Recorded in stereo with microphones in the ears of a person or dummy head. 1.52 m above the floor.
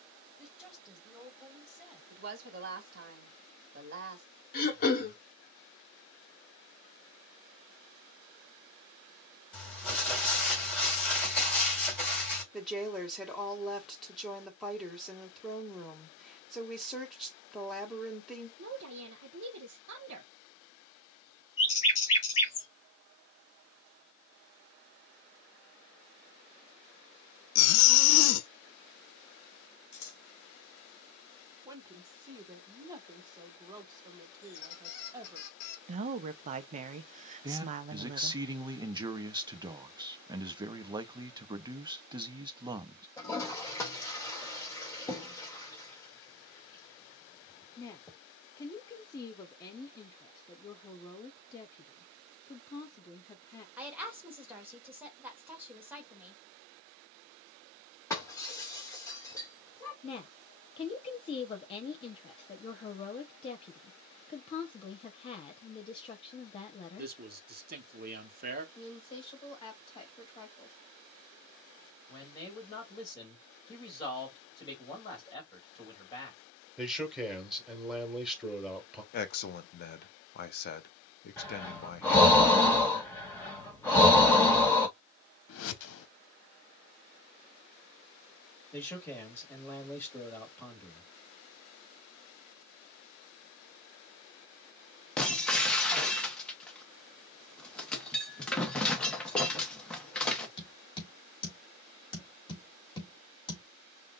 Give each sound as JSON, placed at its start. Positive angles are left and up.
{"t": 0.4, "sound": "a woman speaking", "side_deg": -5, "distance_m": 3.5}
{"t": 2.1, "sound": "a woman speaking", "side_deg": -50, "distance_m": 1.9}
{"t": 4.5, "sound": "throat clearing", "side_deg": 40, "distance_m": 1.1}
{"t": 9.5, "sound": "crumpling", "side_deg": -5, "distance_m": 3.5}
{"t": 12.5, "sound": "a woman speaking", "side_deg": 5, "distance_m": 1.4}
{"t": 18.6, "sound": "a woman speaking", "side_deg": -60, "distance_m": 1.1}
{"t": 21.6, "sound": "a bird", "side_deg": 25, "distance_m": 3.0}
{"t": 27.6, "sound": "a zipper", "side_deg": 80, "distance_m": 0.7}
{"t": 29.9, "sound": "scissors", "side_deg": 25, "distance_m": 1.8}
{"t": 31.6, "sound": "a woman speaking", "side_deg": -25, "distance_m": 1.4}
{"t": 34.4, "sound": "a squeak", "side_deg": 50, "distance_m": 1.0}
{"t": 35.9, "sound": "a woman speaking", "side_deg": -45, "distance_m": 0.6}
{"t": 37.4, "sound": "a man speaking", "side_deg": -30, "distance_m": 0.6}
{"t": 43.2, "sound": "a toilet flushing", "side_deg": 10, "distance_m": 2.0}
{"t": 47.8, "sound": "a woman speaking", "side_deg": 20, "distance_m": 0.8}
{"t": 53.8, "sound": "a woman speaking", "side_deg": -15, "distance_m": 1.5}
{"t": 58.1, "sound": "breaking glass", "side_deg": 10, "distance_m": 2.0}
{"t": 60.0, "sound": "a woman speaking", "side_deg": 30, "distance_m": 0.9}
{"t": 67.0, "sound": "a man speaking", "side_deg": -55, "distance_m": 1.1}
{"t": 68.8, "sound": "a woman speaking", "side_deg": 20, "distance_m": 3.0}
{"t": 72.1, "sound": "a man speaking", "side_deg": 15, "distance_m": 3.0}
{"t": 76.8, "sound": "a man speaking", "side_deg": 5, "distance_m": 1.5}
{"t": 79.1, "sound": "a man speaking", "side_deg": 45, "distance_m": 0.9}
{"t": 81.4, "sound": "breathing", "side_deg": 5, "distance_m": 3.0}
{"t": 85.5, "sound": "a whoosh", "side_deg": 75, "distance_m": 0.8}
{"t": 88.7, "sound": "a man speaking", "side_deg": 5, "distance_m": 2.0}
{"t": 95.2, "sound": "breaking glass", "side_deg": 0, "distance_m": 1.1}
{"t": 100.6, "sound": "tapping", "side_deg": 15, "distance_m": 3.5}